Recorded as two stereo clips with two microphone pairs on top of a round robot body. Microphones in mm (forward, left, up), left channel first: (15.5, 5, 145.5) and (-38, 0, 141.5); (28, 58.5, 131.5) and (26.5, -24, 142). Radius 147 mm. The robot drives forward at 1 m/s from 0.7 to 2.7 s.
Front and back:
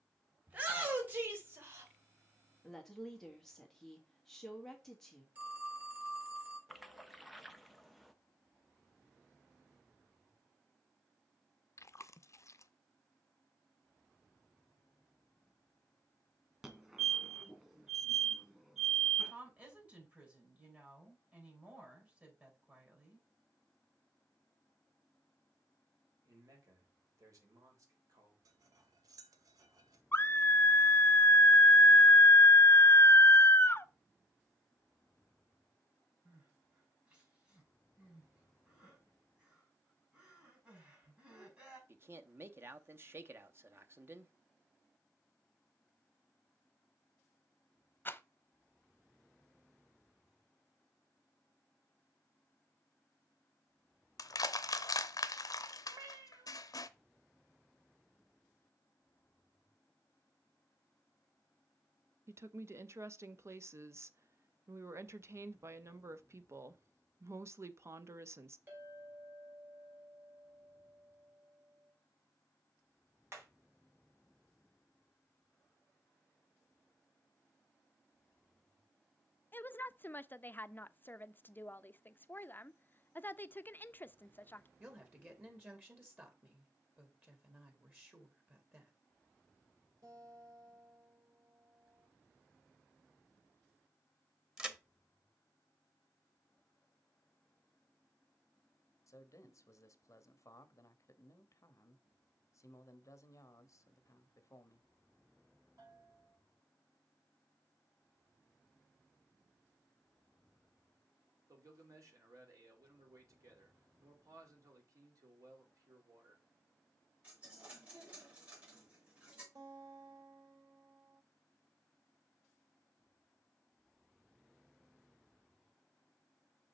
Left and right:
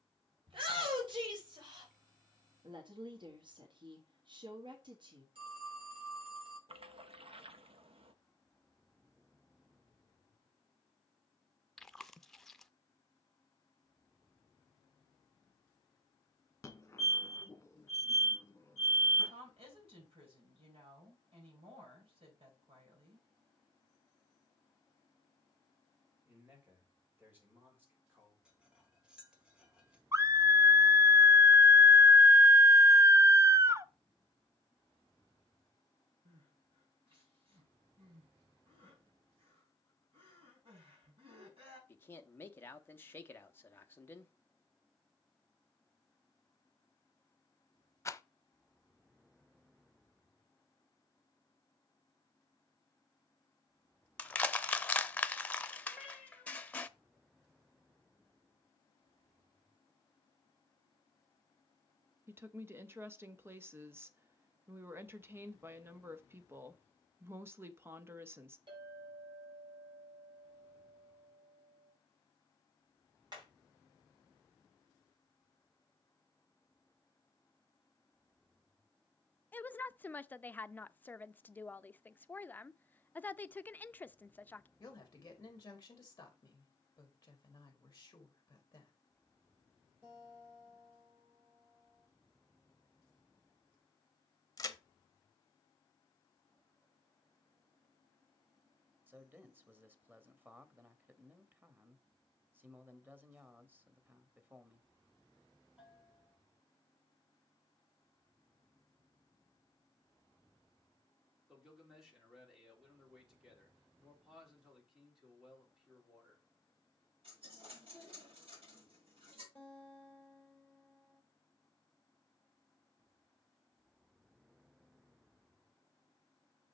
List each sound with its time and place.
0.5 s a shout: 110° right, 3 m; by 1.9 s 130° right, 3.5 m
2.6 s a woman speaking: 75° right, 1.7 m; by 5.2 s 80° right, 1.7 m
5.3 s a phone ringing: 110° right, 2.0 m
6.7 s a splash: 85° right, 0.7 m
11.8 s chewing: 15° left, 0.7 m
16.6 s a fire alarm: 115° left, 2 m
19.2 s a woman speaking: 110° right, 5 m
26.2 s a man speaking: 160° right, 3.5 m
28.4 s cutlery clinking: 170° right, 1.5 m
30.1 s a scream: 35° right, 0.9 m
36.2 s crying: 105° right, 5 m
41.9 s a man speaking: 150° left, 1.0 m
48.0 s a rattle: 55° left, 0.9 m
54.2 s crushing: 15° left, 0.7 m
55.9 s a cat meowing: 175° right, 1.4 m
62.3 s a woman speaking: 155° right, 0.9 m
68.7 s a clink: 120° right, 3.5 m
73.3 s hammering: 130° right, 2.5 m
79.5 s a woman speaking: 45° left, 0.6 m
84.8 s a woman speaking: 135° left, 2 m
90.0 s a guitar: 160° right, 4.5 m
94.6 s a crack: 120° left, 1.5 m
99.1 s a man speaking: 20° right, 1.2 m
105.8 s a bell: 170° right, 4 m
111.5 s a man speaking: 175° right, 3 m
117.2 s a dropped coin: 110° right, 5 m
119.5 s a guitar: 165° left, 2 m